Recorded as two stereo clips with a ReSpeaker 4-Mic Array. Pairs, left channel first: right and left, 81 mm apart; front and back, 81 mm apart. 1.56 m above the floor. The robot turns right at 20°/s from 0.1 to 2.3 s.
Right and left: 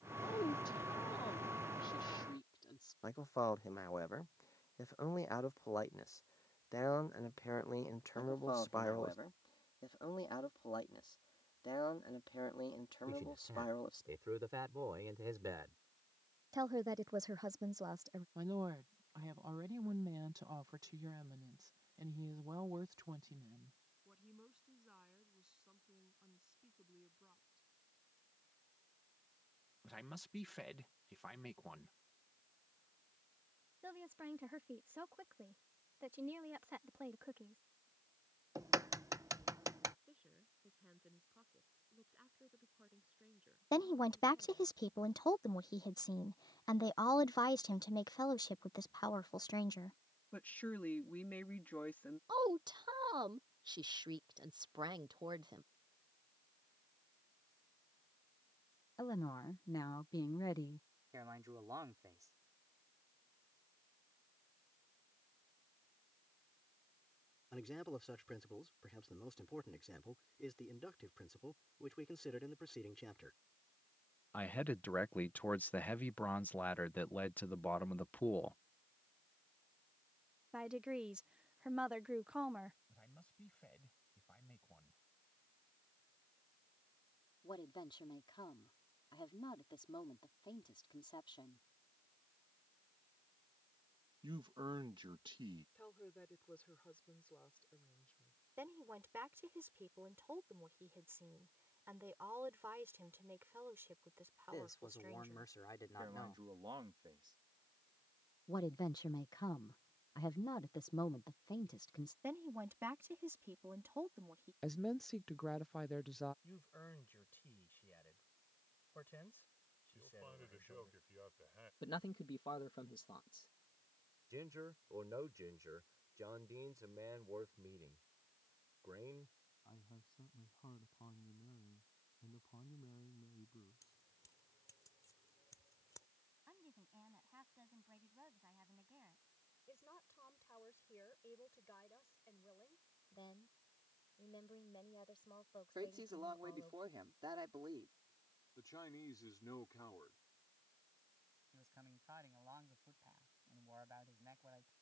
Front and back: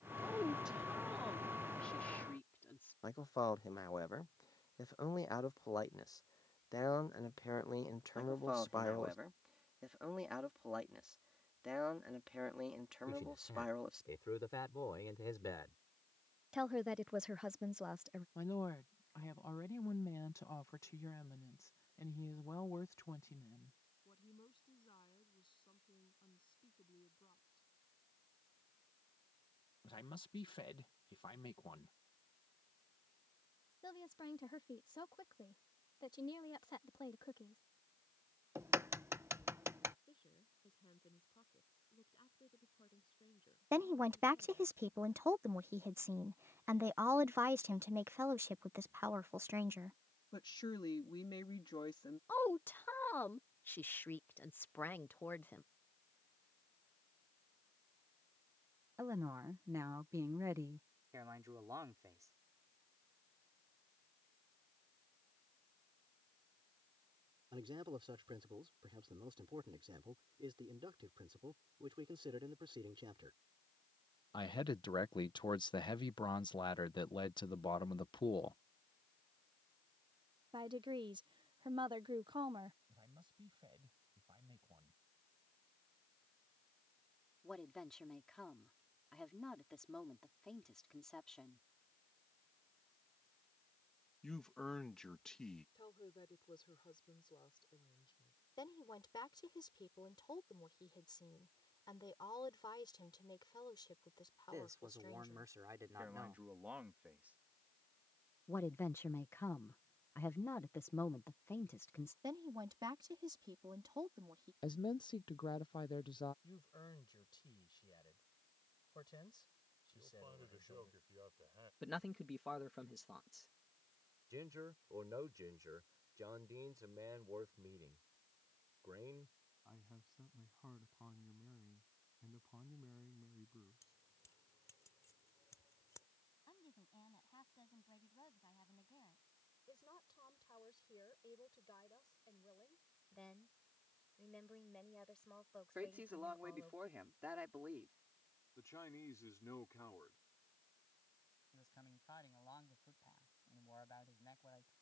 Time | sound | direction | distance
0.2 | a woman speaking | 110° right | ?
3.0 | a man speaking | 45° right | ?
8.2 | a man speaking | 100° right | ?
13.1 | a man speaking | 45° left | ?
16.5 | a woman speaking | 100° left | ?
18.4 | a woman speaking | 50° left | ?
24.1 | a woman speaking | 10° left | ?
29.8 | a man speaking | straight ahead | ?
33.8 | a woman speaking | 25° left | ?
38.5 | a crack | 125° left | ?
40.1 | a woman speaking | 15° left | ?
43.7 | a woman speaking | 125° right | ?
50.3 | a woman speaking | 25° right | ?
52.3 | a woman speaking | 65° left | ?
59.0 | a woman speaking | 130° right | ?
61.1 | a man speaking | 130° left | ?
67.5 | a man speaking | 175° right | ?
74.3 | a man speaking | 20° right | ?
80.5 | a woman speaking | 165° left | ?
82.9 | a man speaking | 165° right | ?
87.4 | a woman speaking | 85° right | ?
94.2 | a man speaking | 80° left | ?
95.8 | a woman speaking | 20° right | ?
98.6 | a woman speaking | 30° left | ?
104.5 | a man speaking | 130° right | ?
106.0 | a man speaking | 110° left | ?
108.5 | a woman speaking | 60° right | ?
112.2 | a woman speaking | 150° left | ?
114.6 | a woman speaking | 5° right | ?
116.4 | a man speaking | 25° right | ?
119.9 | a man speaking | 160° left | ?
121.8 | a man speaking | 90° right | ?
124.3 | a man speaking | 135° left | ?
129.7 | a man speaking | 95° right | ?
133.8 | keys jangling | 50° right | ?
136.5 | a woman speaking | 25° left | ?
139.7 | a woman speaking | 35° right | ?
143.1 | a woman speaking | 80° right | ?
145.8 | a woman speaking | 105° left | ?
148.6 | a man speaking | 50° right | ?
151.5 | a man speaking | 40° left | ?